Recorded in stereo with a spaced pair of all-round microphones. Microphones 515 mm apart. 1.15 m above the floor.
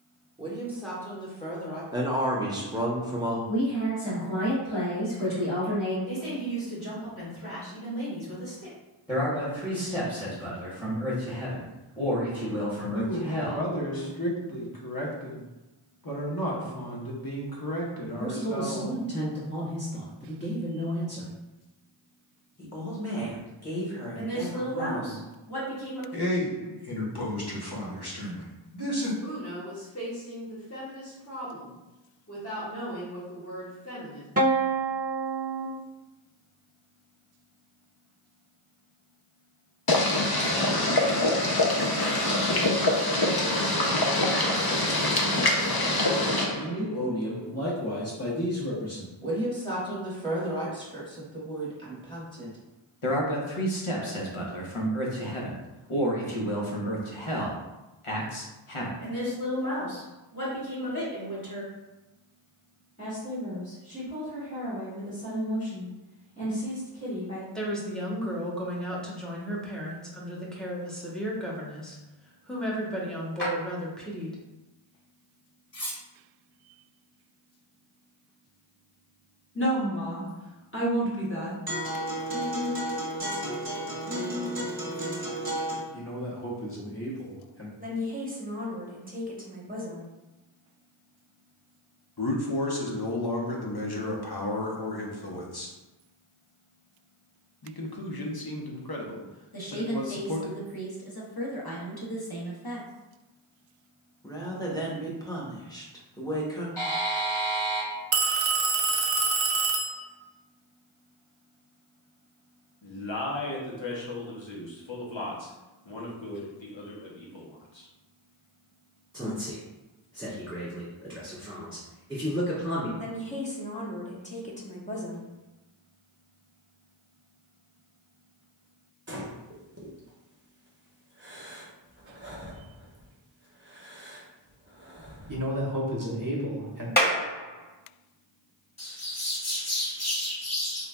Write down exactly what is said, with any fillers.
An army sprung from a. We had some quiet plays which we alternate. They say he used to jump up and thrash even ladies with a stick. There are but three steps, says Butler, from earth to heaven, or, if you will, from earth to hell. Others strictly corrected, but are not fond of being corrected ourselves. Percival was so intent upon his thought that he gave him no answer. The old man gave her a nice little house. What became of it? Hey, interposed her father sternly. This is... Bruno was facing the feminist problem without knowing what the word feminine meant. Likewise by these represent. William sat on the further outskirts of the wood and panted. There are but three steps, says Butler, from earth to heaven, or, if you will, from earth to hell. Acts happen. And this little mouse, what became of it in winter? As they rose, she pulled her hair away with a sudden motion, and seized Kitty by... There was the young girl going out to join her parents under the care of a severe governess, whom everybody on board rather pitied. No, Ma, I won't be that. You know that hope is an evil, and... Let me hasten onward and take it to my bosom. Brute force is no longer the measure of power or influence. The conclusion seemed incredible. The shaven face supported. of the priest is a further item to the same effect. Rather than be punished, the way could... Lie at the threshold of Zeus, full of lots, one of good, the other of evil lots. Excellency, said he gravely, addressing Franz, if you look upon me... Let me hasten onward and take it to my bosom. You know that hope is an evil, and...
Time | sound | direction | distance
0.4 | a woman speaking | 15° right (ahead or behind) | 0.8 m
1.9 | a man speaking | 10° right (ahead or behind) | 0.7 m
3.5 | a woman speaking | 65° left (ahead or behind) | 1.3 m
6.0 | a woman speaking | 75° left (ahead or behind) | 1.9 m
9.1 | a man speaking | 10° left (ahead or behind) | 1.0 m
12.9 | a man speaking | 45° left (ahead or behind) | 0.9 m
18.1 | a man speaking | 25° left (ahead or behind) | 0.7 m
22.6 | a woman speaking | 30° left (ahead or behind) | 1.3 m
24.1 | a woman speaking | 50° left (ahead or behind) | 1.3 m
26.1 | a man speaking | 50° left (ahead or behind) | 1.1 m
29.2 | a woman speaking | 30° left (ahead or behind) | 1.0 m
34.4 | a guitar | 15° right (ahead or behind) | 1.0 m
39.9 | boiling | 50° left (ahead or behind) | 0.6 m
46.6 | a man speaking | 30° left (ahead or behind) | 0.7 m
49.2 | a woman speaking | 10° left (ahead or behind) | 1.4 m
53.0 | a man speaking | 80° left | 0.9 m
59.0 | a woman speaking | 40° left (ahead or behind) | 1.8 m
63.0 | a woman speaking | 25° left (ahead or behind) | 1.5 m
67.5 | a woman speaking | centre (ahead or behind) | 0.8 m
73.4 | a drawer | 55° left (ahead or behind) | 1.4 m
75.7 | cutlery clinking | 65° left (ahead or behind) | 0.9 m
79.5 | a woman speaking | 25° left (ahead or behind) | 1.1 m
81.7 | a guitar | 45° right (ahead or behind) | 0.8 m
85.9 | a man speaking | 25° left (ahead or behind) | 0.8 m
87.8 | a woman speaking | 15° right (ahead or behind) | 0.8 m
92.2 | a man speaking | 50° left (ahead or behind) | 0.7 m
97.6 | a man speaking | 50° left (ahead or behind) | 0.6 m
99.5 | a woman speaking | 50° left (ahead or behind) | 1.0 m
104.2 | a woman speaking | 10° left (ahead or behind) | 0.8 m
106.8 | a buzzer | 85° left | 1.4 m
108.1 | a phone ringing | 80° right | 0.5 m
112.8 | a man speaking | 65° left (ahead or behind) | 0.8 m
119.1 | a man speaking | 5° left (ahead or behind) | 1.8 m
123.0 | a woman speaking | 15° left (ahead or behind) | 0.6 m
129.1 | breathing | 25° right (ahead or behind) | 0.7 m
135.3 | a man speaking | 40° right (ahead or behind) | 0.9 m
137.0 | a clap | 20° left (ahead or behind) | 1.2 m
138.8 | a bird | 30° left (ahead or behind) | 0.7 m